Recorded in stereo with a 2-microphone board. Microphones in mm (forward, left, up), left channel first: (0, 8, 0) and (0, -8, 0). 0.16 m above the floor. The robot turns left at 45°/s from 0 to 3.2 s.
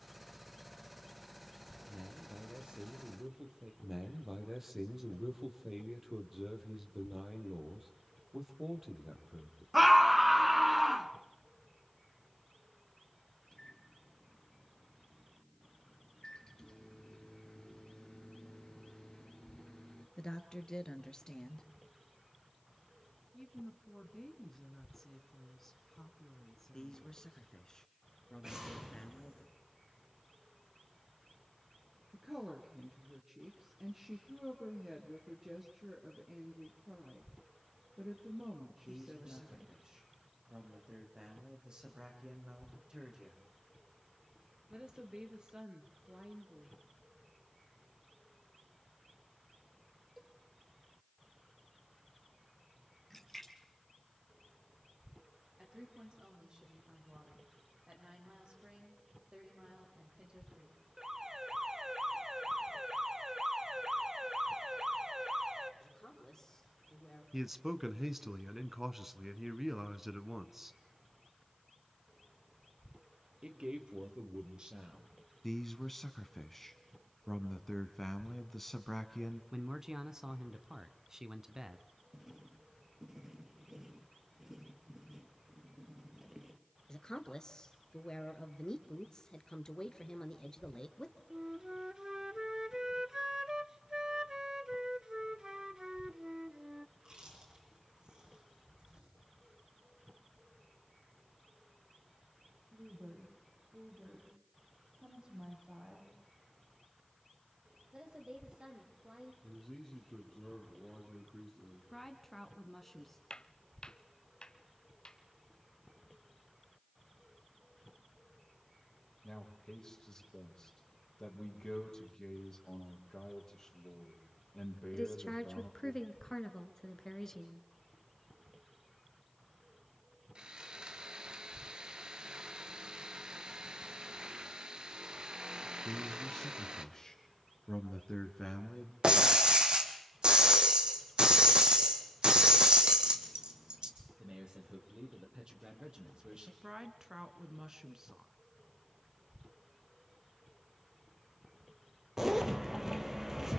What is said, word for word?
Man by their sins and willful fa- Man by their sins and willful failure to observe his benign laws were thwarting that purpose. The doctor did understand. Even the poor babies are not safe in this population. These were sucker fish from a good family. The color came to her cheeks, and she threw up her head with a gesture of angry pride. But at the moment she These said were nothing. Sucker fish from the third family of the Sabrachian Malptergia. Let us obey the sun blindly. At three points only should we find water. At Nine Mile Spring, Thirty Mile, and Pinto Creek. Accomplice, beware. He had spoken hastily and incautiously, and he realized it at once. It gave forth a wooden sound. These were sucker fish from the third family of the Sabrachian. When Morgiana saw him depart, she went to bed. His accomplice, the wearer of the neat boots, had come to wait for him on the edge of the lake with them. Bluebird, Bluebird, come to my side. Let us obey the sun, flying. It is easy to observe a large increase in fried trout with mushrooms. Now haste is best, that we go to gaze on our guiltish lord, and bear it is charged with proving the carnival to the Parisian. These were sucker fish from the third family. The mayor said hopefully that the Petrograd regiments were ashamed. Fried trout with mushroom sauce.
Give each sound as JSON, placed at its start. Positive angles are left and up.
{"t": 1.9, "sound": "a man speaking", "azimuth_deg": -70, "distance_m": 3.5}
{"t": 3.8, "sound": "a man speaking", "side_deg": -20, "distance_m": 4.0}
{"t": 9.7, "sound": "a scream", "side_deg": -5, "distance_m": 1.8}
{"t": 13.5, "sound": "a microwave", "side_deg": 55, "distance_m": 2.5}
{"t": 20.2, "sound": "a woman speaking", "side_deg": 50, "distance_m": 2.5}
{"t": 23.3, "sound": "a woman speaking", "side_deg": 20, "distance_m": 1.8}
{"t": 26.7, "sound": "a man speaking", "side_deg": 50, "distance_m": 2.5}
{"t": 28.4, "sound": "an explosion", "side_deg": -45, "distance_m": 7.0}
{"t": 32.1, "sound": "a woman speaking", "side_deg": -20, "distance_m": 3.5}
{"t": 38.9, "sound": "a man speaking", "side_deg": -55, "distance_m": 6.5}
{"t": 44.7, "sound": "a woman speaking", "side_deg": -55, "distance_m": 3.5}
{"t": 50.2, "sound": "a cowbell", "side_deg": -5, "distance_m": 5.0}
{"t": 53.1, "sound": "a splash", "side_deg": 10, "distance_m": 3.5}
{"t": 55.6, "sound": "a woman speaking", "side_deg": -70, "distance_m": 6.5}
{"t": 61.0, "sound": "an alarm", "side_deg": -35, "distance_m": 1.3}
{"t": 65.8, "sound": "a woman speaking", "side_deg": 30, "distance_m": 8.0}
{"t": 67.3, "sound": "a man speaking", "side_deg": -15, "distance_m": 1.2}
{"t": 73.4, "sound": "a man speaking", "side_deg": -65, "distance_m": 3.5}
{"t": 75.4, "sound": "a man speaking", "side_deg": 15, "distance_m": 1.2}
{"t": 79.5, "sound": "a man speaking", "side_deg": -30, "distance_m": 1.1}
{"t": 82.1, "sound": "writing", "side_deg": -20, "distance_m": 2.5}
{"t": 86.9, "sound": "a woman speaking", "side_deg": 50, "distance_m": 2.0}
{"t": 91.3, "sound": "a flute", "side_deg": -35, "distance_m": 0.5}
{"t": 97.0, "sound": "chewing", "side_deg": -65, "distance_m": 8.0}
{"t": 102.7, "sound": "a woman speaking", "side_deg": -65, "distance_m": 7.5}
{"t": 107.9, "sound": "a woman speaking", "side_deg": -70, "distance_m": 6.0}
{"t": 109.4, "sound": "a man speaking", "side_deg": 0, "distance_m": 5.0}
{"t": 111.9, "sound": "a woman speaking", "side_deg": 15, "distance_m": 1.6}
{"t": 113.3, "sound": "footsteps", "side_deg": 75, "distance_m": 0.7}
{"t": 119.2, "sound": "a man speaking", "side_deg": 40, "distance_m": 5.5}
{"t": 124.9, "sound": "a woman speaking", "side_deg": 35, "distance_m": 2.0}
{"t": 130.3, "sound": "sawing", "side_deg": -65, "distance_m": 1.4}
{"t": 135.8, "sound": "a man speaking", "side_deg": 35, "distance_m": 2.5}
{"t": 139.0, "sound": "breaking glass", "side_deg": -80, "distance_m": 2.5}
{"t": 144.2, "sound": "a man speaking", "side_deg": -60, "distance_m": 6.0}
{"t": 146.6, "sound": "a woman speaking", "side_deg": -30, "distance_m": 2.0}
{"t": 152.2, "sound": "a zipper", "side_deg": -30, "distance_m": 2.5}